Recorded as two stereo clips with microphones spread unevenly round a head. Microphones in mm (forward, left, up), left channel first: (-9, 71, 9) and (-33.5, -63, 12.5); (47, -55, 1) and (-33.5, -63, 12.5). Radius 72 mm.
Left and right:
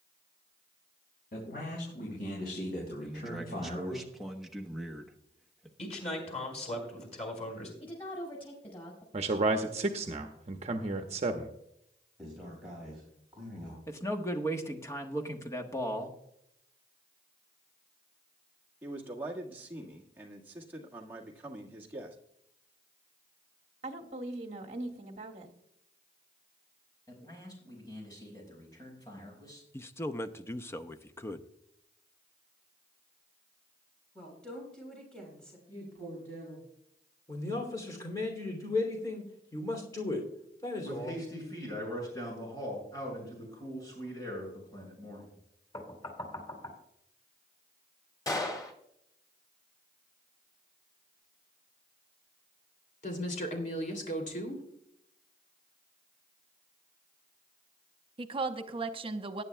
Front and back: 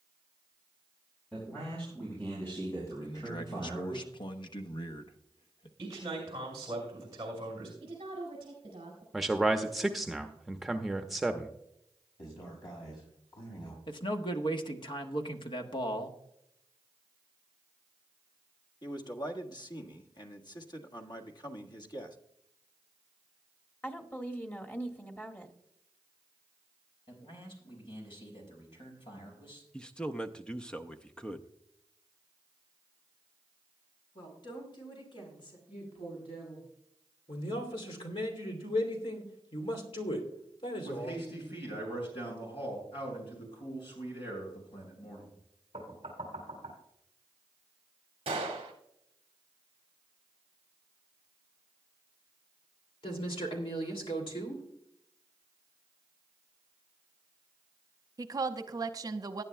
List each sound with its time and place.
1.3 s a man speaking: 90° left, 4 m; by 4.0 s 60° left, 3.5 m
3.0 s a man speaking: 10° right, 1.0 m
5.8 s a man speaking: 120° left, 5.5 m
7.8 s a woman speaking: 130° left, 5 m
9.1 s a man speaking: 75° right, 0.9 m
12.2 s a man speaking: 15° right, 5.5 m
13.9 s a man speaking: 10° left, 1.2 m
18.8 s a man speaking: 25° right, 1.7 m
23.8 s a woman speaking: 55° right, 1.7 m
27.1 s a man speaking: 15° left, 5 m
29.7 s a man speaking: 40° left, 0.6 m
34.1 s a woman speaking: 5° right, 4 m
35.7 s a woman speaking: 5° left, 7 m
37.3 s a man speaking: 10° left, 3 m
40.8 s a man speaking: 10° left, 6 m
45.7 s knocking: 135° left, 3 m
48.3 s a gunshot: 145° left, 1.7 m
53.0 s a woman speaking: 40° left, 3 m
58.2 s a woman speaking: 140° right, 0.9 m